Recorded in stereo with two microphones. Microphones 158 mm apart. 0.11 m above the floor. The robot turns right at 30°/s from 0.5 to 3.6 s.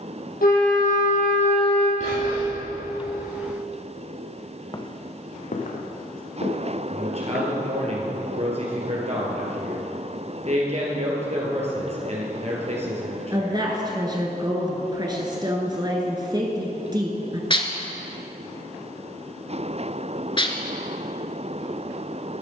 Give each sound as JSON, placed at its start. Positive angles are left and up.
{"t": 0.4, "sound": "a flute", "azimuth_deg": 105, "distance_m": 2.5}
{"t": 2.0, "sound": "whispering", "side_deg": 50, "distance_m": 3.5}
{"t": 4.7, "sound": "footsteps", "side_deg": 25, "distance_m": 1.1}
{"t": 6.9, "sound": "a man speaking", "side_deg": -45, "distance_m": 2.5}
{"t": 13.3, "sound": "a woman speaking", "side_deg": -25, "distance_m": 1.2}
{"t": 17.5, "sound": "dishes clattering", "side_deg": 35, "distance_m": 0.9}